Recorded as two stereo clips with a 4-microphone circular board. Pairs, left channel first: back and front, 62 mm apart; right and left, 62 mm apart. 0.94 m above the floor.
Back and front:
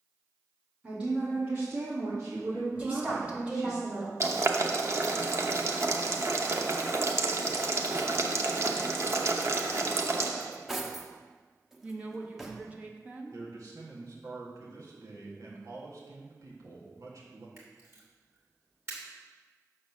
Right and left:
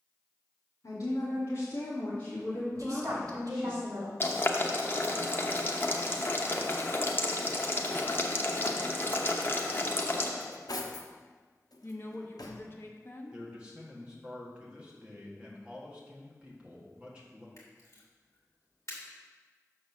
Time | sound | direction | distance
0.8 | a woman speaking | 70° right | 1.8 m
2.8 | a woman speaking | 65° left | 2.5 m
4.2 | boiling | 40° right | 0.8 m
10.4 | cutlery clinking | 85° right | 0.7 m
11.8 | a woman speaking | 55° right | 0.9 m
13.3 | a man speaking | 20° left | 1.6 m
17.6 | a camera shutter | 50° right | 2.5 m